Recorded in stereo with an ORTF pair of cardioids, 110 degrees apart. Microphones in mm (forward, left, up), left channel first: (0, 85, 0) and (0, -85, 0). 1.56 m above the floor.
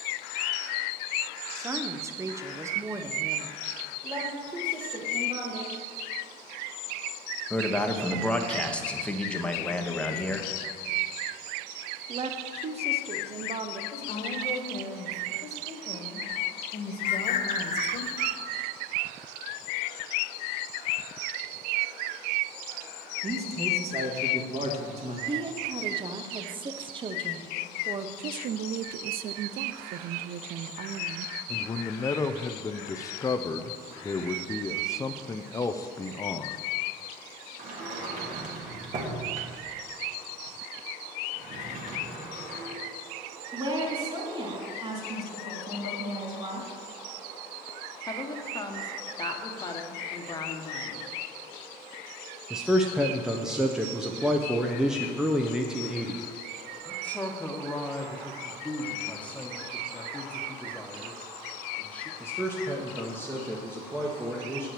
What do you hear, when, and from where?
1.6 s a woman speaking: 15° right, 0.8 m
4.0 s a woman speaking: 25° right, 1.5 m
7.5 s a man speaking: 5° left, 1.0 m
12.1 s a woman speaking: 40° right, 0.8 m
13.9 s a woman speaking: 45° left, 1.6 m
17.1 s a bird: 50° left, 0.9 m
23.2 s a man speaking: 40° right, 1.8 m
25.3 s a woman speaking: 30° right, 0.8 m
28.2 s a woman speaking: 60° right, 0.5 m
31.5 s a man speaking: 20° left, 0.5 m
37.6 s a sliding door: 50° right, 1.9 m
43.5 s a woman speaking: 30° right, 3.5 m
48.1 s a woman speaking: 25° left, 1.3 m
52.5 s a man speaking: 5° right, 0.7 m
56.9 s a man speaking: 10° left, 1.3 m
62.2 s a man speaking: 10° right, 1.3 m